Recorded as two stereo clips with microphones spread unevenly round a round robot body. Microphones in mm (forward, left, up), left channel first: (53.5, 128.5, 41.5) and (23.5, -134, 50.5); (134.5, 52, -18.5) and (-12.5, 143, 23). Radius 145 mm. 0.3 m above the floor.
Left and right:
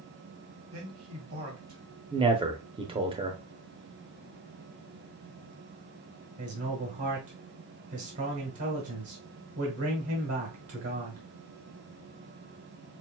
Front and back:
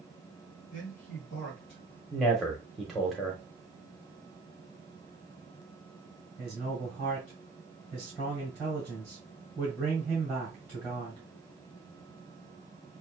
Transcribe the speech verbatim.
Then he barked. Never, he told her. His noble heart, his strong intelligence would bring him back to God.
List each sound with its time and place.
0.7 s a man speaking: 80° right, 2.5 m
2.1 s a man speaking: 70° right, 0.9 m
6.4 s a man speaking: 105° right, 1.6 m